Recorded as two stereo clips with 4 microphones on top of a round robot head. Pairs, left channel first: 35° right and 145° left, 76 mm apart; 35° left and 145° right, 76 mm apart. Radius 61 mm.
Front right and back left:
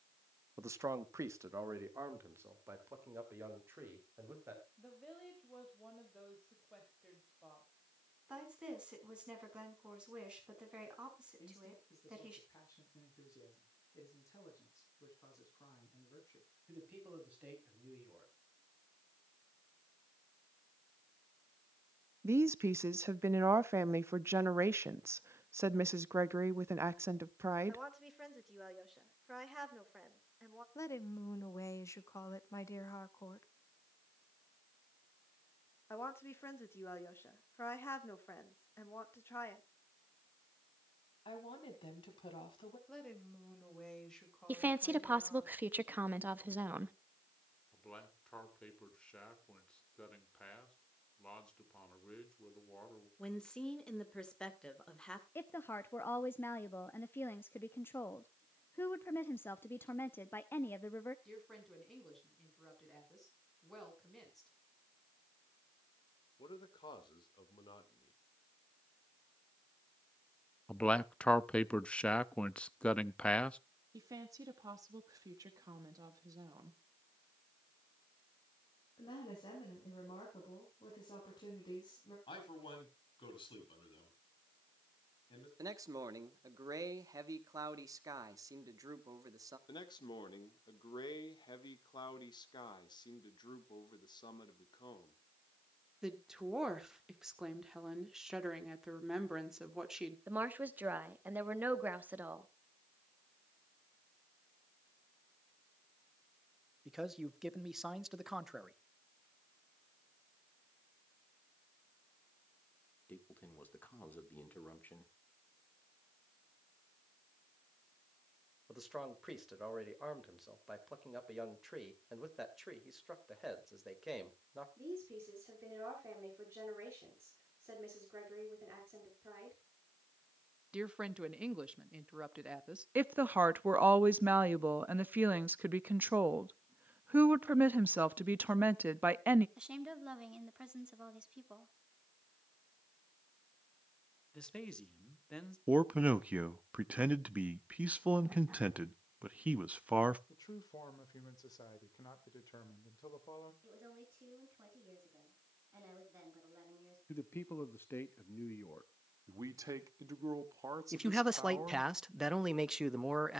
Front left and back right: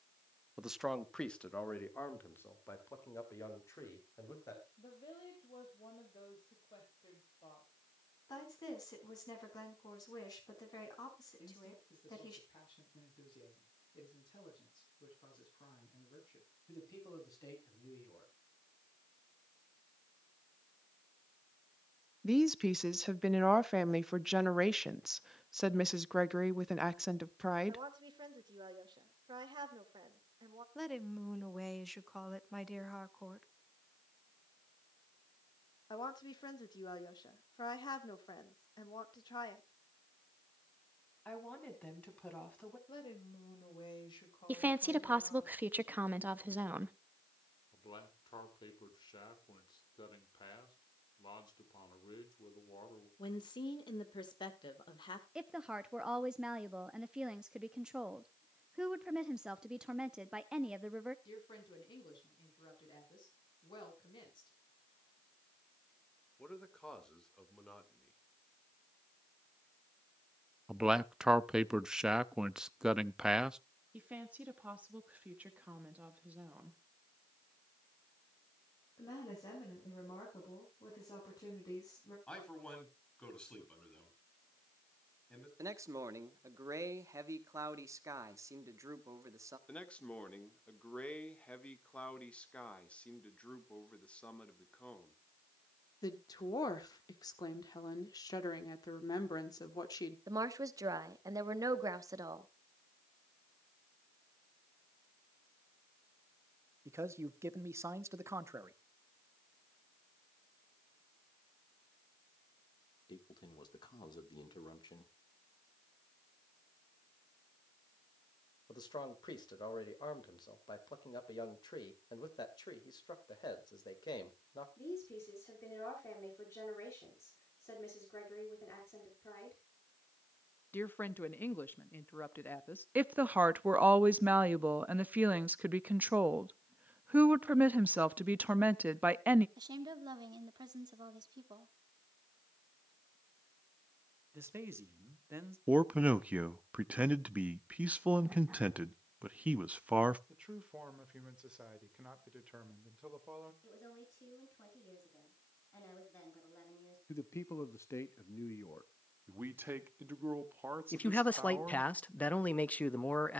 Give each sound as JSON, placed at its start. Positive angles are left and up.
{"t": 0.6, "sound": "a man speaking", "azimuth_deg": 145, "distance_m": 1.1}
{"t": 4.8, "sound": "a woman speaking", "azimuth_deg": 55, "distance_m": 3.5}
{"t": 8.3, "sound": "a woman speaking", "azimuth_deg": 70, "distance_m": 5.5}
{"t": 11.4, "sound": "a man speaking", "azimuth_deg": 15, "distance_m": 10.0}
{"t": 16.7, "sound": "a man speaking", "azimuth_deg": 75, "distance_m": 6.0}
{"t": 22.2, "sound": "a woman speaking", "azimuth_deg": 130, "distance_m": 0.6}
{"t": 27.7, "sound": "a woman speaking", "azimuth_deg": -130, "distance_m": 2.5}
{"t": 30.8, "sound": "a woman speaking", "azimuth_deg": -60, "distance_m": 1.1}
{"t": 35.9, "sound": "a woman speaking", "azimuth_deg": 20, "distance_m": 2.0}
{"t": 41.2, "sound": "a woman speaking", "azimuth_deg": -40, "distance_m": 4.5}
{"t": 42.9, "sound": "a woman speaking", "azimuth_deg": 50, "distance_m": 3.0}
{"t": 44.5, "sound": "a woman speaking", "azimuth_deg": 180, "distance_m": 0.8}
{"t": 47.7, "sound": "a man speaking", "azimuth_deg": 40, "distance_m": 3.0}
{"t": 53.2, "sound": "a woman speaking", "azimuth_deg": 45, "distance_m": 2.0}
{"t": 55.4, "sound": "a woman speaking", "azimuth_deg": -75, "distance_m": 0.8}
{"t": 61.2, "sound": "a woman speaking", "azimuth_deg": 50, "distance_m": 6.5}
{"t": 66.4, "sound": "a man speaking", "azimuth_deg": -50, "distance_m": 2.0}
{"t": 70.7, "sound": "a man speaking", "azimuth_deg": -80, "distance_m": 0.5}
{"t": 73.9, "sound": "a woman speaking", "azimuth_deg": 150, "distance_m": 1.5}
{"t": 79.0, "sound": "a woman speaking", "azimuth_deg": -5, "distance_m": 6.0}
{"t": 82.3, "sound": "a man speaking", "azimuth_deg": -45, "distance_m": 6.0}
{"t": 85.6, "sound": "a man speaking", "azimuth_deg": 175, "distance_m": 1.4}
{"t": 89.7, "sound": "a man speaking", "azimuth_deg": -40, "distance_m": 1.8}
{"t": 96.0, "sound": "a woman speaking", "azimuth_deg": 60, "distance_m": 1.5}
{"t": 100.3, "sound": "a woman speaking", "azimuth_deg": -155, "distance_m": 1.4}
{"t": 106.8, "sound": "a man speaking", "azimuth_deg": -130, "distance_m": 1.1}
{"t": 113.1, "sound": "a man speaking", "azimuth_deg": 30, "distance_m": 1.9}
{"t": 118.7, "sound": "a man speaking", "azimuth_deg": 60, "distance_m": 2.5}
{"t": 124.8, "sound": "a woman speaking", "azimuth_deg": 80, "distance_m": 10.0}
{"t": 130.7, "sound": "a woman speaking", "azimuth_deg": 75, "distance_m": 0.8}
{"t": 132.9, "sound": "a woman speaking", "azimuth_deg": 175, "distance_m": 0.5}
{"t": 139.6, "sound": "a woman speaking", "azimuth_deg": -140, "distance_m": 1.7}
{"t": 144.3, "sound": "a man speaking", "azimuth_deg": -110, "distance_m": 1.4}
{"t": 145.7, "sound": "a man speaking", "azimuth_deg": 180, "distance_m": 0.5}
{"t": 150.3, "sound": "a man speaking", "azimuth_deg": -70, "distance_m": 2.0}
{"t": 153.6, "sound": "a woman speaking", "azimuth_deg": 80, "distance_m": 8.5}
{"t": 157.1, "sound": "a man speaking", "azimuth_deg": 5, "distance_m": 0.7}
{"t": 159.3, "sound": "a man speaking", "azimuth_deg": 160, "distance_m": 1.4}
{"t": 160.9, "sound": "a man speaking", "azimuth_deg": 70, "distance_m": 0.6}